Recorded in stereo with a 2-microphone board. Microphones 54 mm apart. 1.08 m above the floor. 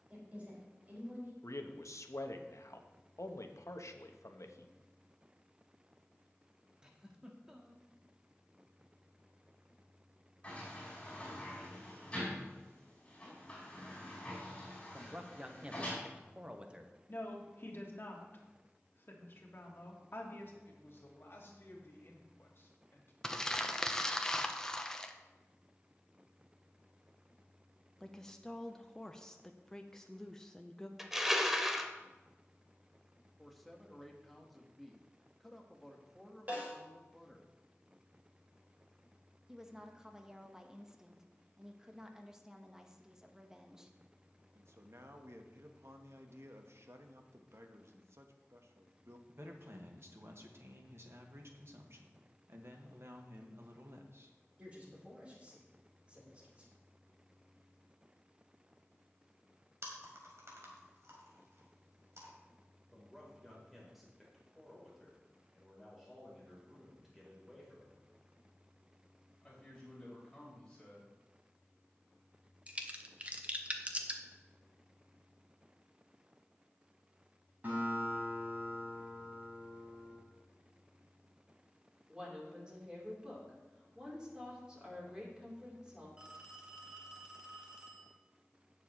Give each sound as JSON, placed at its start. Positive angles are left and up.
{"t": 0.1, "sound": "a woman speaking", "side_deg": -25, "distance_m": 5.0}
{"t": 1.4, "sound": "a man speaking", "side_deg": 85, "distance_m": 0.9}
{"t": 6.8, "sound": "a giggle", "side_deg": -15, "distance_m": 1.2}
{"t": 10.4, "sound": "a sliding door", "side_deg": 20, "distance_m": 5.0}
{"t": 14.9, "sound": "a man speaking", "side_deg": -20, "distance_m": 0.8}
{"t": 17.1, "sound": "a woman speaking", "side_deg": 50, "distance_m": 1.7}
{"t": 20.7, "sound": "a man speaking", "side_deg": 55, "distance_m": 2.0}
{"t": 23.2, "sound": "crumpling", "side_deg": 15, "distance_m": 0.7}
{"t": 28.0, "sound": "a woman speaking", "side_deg": 15, "distance_m": 0.6}
{"t": 31.0, "sound": "crushing", "side_deg": -10, "distance_m": 0.9}
{"t": 33.4, "sound": "a man speaking", "side_deg": 0, "distance_m": 1.3}
{"t": 36.5, "sound": "a snare drum", "side_deg": -35, "distance_m": 4.5}
{"t": 39.5, "sound": "a woman speaking", "side_deg": -10, "distance_m": 1.1}
{"t": 44.5, "sound": "a man speaking", "side_deg": -60, "distance_m": 1.0}
{"t": 49.3, "sound": "a man speaking", "side_deg": -55, "distance_m": 1.4}
{"t": 54.6, "sound": "a man speaking", "side_deg": -25, "distance_m": 3.5}
{"t": 59.8, "sound": "chewing", "side_deg": -70, "distance_m": 2.5}
{"t": 62.9, "sound": "a man speaking", "side_deg": -5, "distance_m": 3.5}
{"t": 69.4, "sound": "a man speaking", "side_deg": 10, "distance_m": 6.0}
{"t": 72.7, "sound": "a crack", "side_deg": -25, "distance_m": 0.9}
{"t": 77.6, "sound": "a guitar", "side_deg": -35, "distance_m": 4.5}
{"t": 82.1, "sound": "a woman speaking", "side_deg": -15, "distance_m": 3.5}
{"t": 86.2, "sound": "a phone ringing", "side_deg": -20, "distance_m": 1.7}